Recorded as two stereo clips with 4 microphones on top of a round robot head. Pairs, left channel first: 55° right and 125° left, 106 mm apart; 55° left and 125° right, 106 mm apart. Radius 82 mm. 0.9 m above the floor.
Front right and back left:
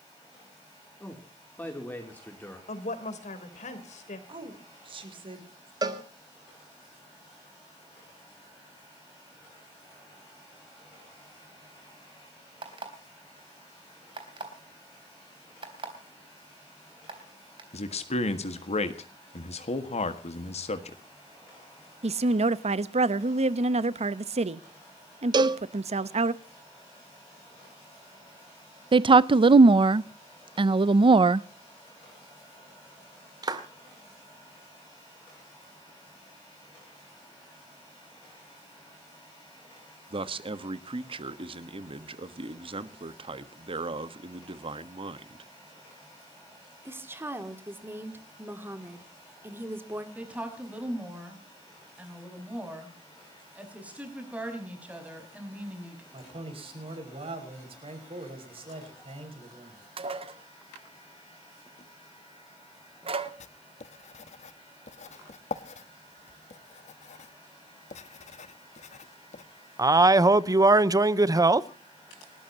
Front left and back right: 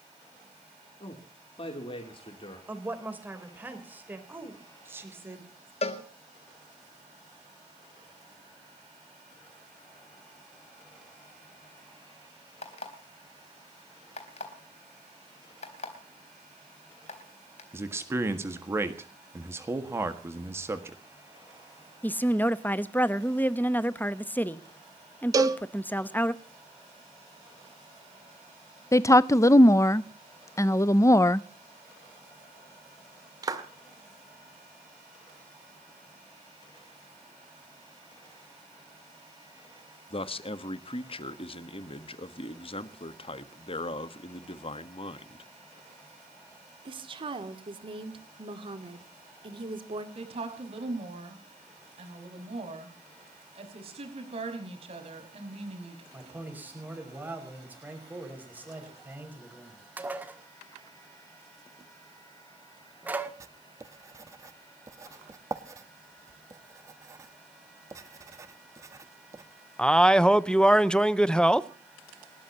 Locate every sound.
1.0 s a man speaking: 20° left, 3 m
2.7 s a woman speaking: 50° right, 3.5 m
4.3 s a woman speaking: 165° left, 3.5 m
5.8 s a cowbell: 70° left, 2.5 m
12.6 s an alarm clock: 80° left, 3.5 m
17.7 s a man speaking: 60° right, 1.6 m
22.0 s a woman speaking: 130° left, 1.0 m
25.3 s a cowbell: 175° left, 0.9 m
28.9 s a woman speaking: 110° left, 0.5 m
33.4 s a clap: straight behind, 2 m
40.1 s a man speaking: 90° left, 1.3 m
46.9 s a woman speaking: 165° right, 2.5 m
50.1 s a woman speaking: 160° right, 5.5 m
56.1 s a man speaking: 160° left, 5.5 m
60.0 s dishes clattering: 160° left, 1.6 m
63.4 s writing: 60° right, 1.1 m
69.8 s a man speaking: 130° left, 0.9 m